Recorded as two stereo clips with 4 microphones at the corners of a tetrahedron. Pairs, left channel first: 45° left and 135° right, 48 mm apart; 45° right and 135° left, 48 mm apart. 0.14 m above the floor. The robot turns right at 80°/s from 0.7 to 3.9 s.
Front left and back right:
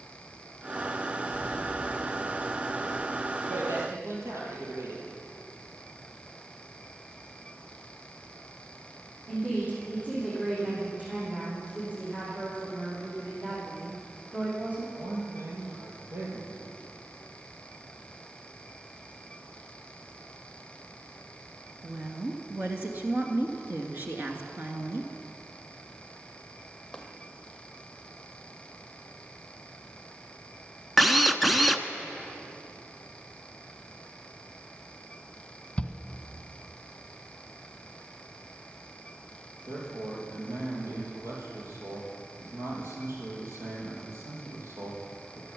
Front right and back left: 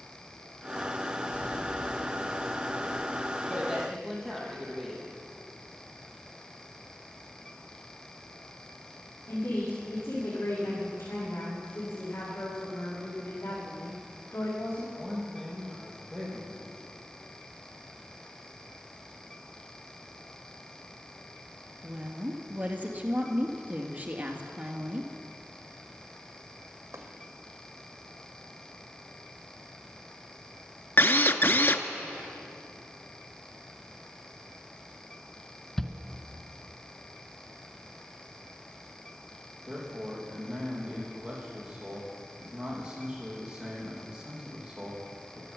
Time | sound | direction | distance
1.3 | an explosion | 15° left | 7.5 m
3.5 | a man speaking | 165° right | 4.5 m
9.3 | a woman speaking | 80° right | 7 m
14.9 | a man speaking | 135° right | 4.5 m
21.8 | a woman speaking | straight behind | 1.9 m
26.9 | tapping | 130° left | 1.8 m
31.0 | a drill | 45° right | 0.6 m
35.8 | a shout | 30° left | 1.3 m
39.7 | a man speaking | 155° right | 5 m